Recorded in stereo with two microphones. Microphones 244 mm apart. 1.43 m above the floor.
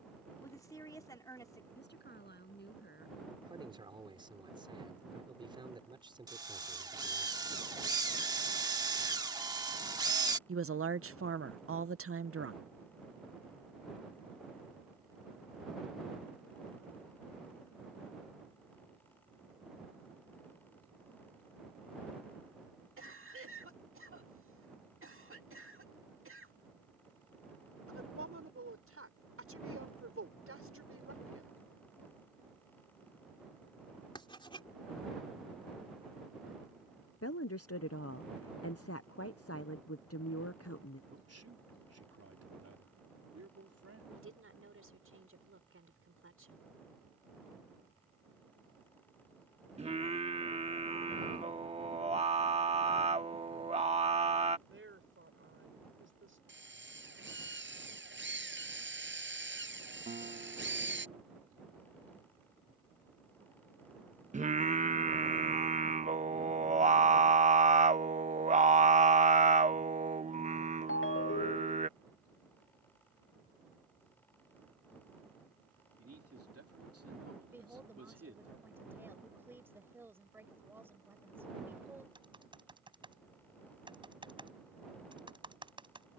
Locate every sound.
0.4 s a woman speaking: 15° left (ahead or behind)
1.8 s a woman speaking: 45° left (ahead or behind)
3.4 s a man speaking: 20° right (ahead or behind)
6.3 s a drill: 15° right (ahead or behind)
10.5 s a woman speaking: 65° right (ahead or behind)
23.0 s a cough: 60° right (ahead or behind)
27.9 s a woman speaking: 65° right (ahead or behind)
34.1 s writing: 20° left (ahead or behind)
37.2 s a woman speaking: 75° left (ahead or behind)
41.1 s a man speaking: 80° right
44.1 s a woman speaking: 65° right (ahead or behind)
49.8 s singing: 25° right (ahead or behind)
54.7 s a woman speaking: 55° right (ahead or behind)
56.5 s a drill: 50° right (ahead or behind)
60.1 s a guitar: 40° right (ahead or behind)
64.3 s singing: 30° right (ahead or behind)
70.9 s a ringtone: 60° left (ahead or behind)
76.0 s a man speaking: 75° right (ahead or behind)
77.5 s a woman speaking: 10° right (ahead or behind)
82.2 s typing on a keyboard: 20° right (ahead or behind)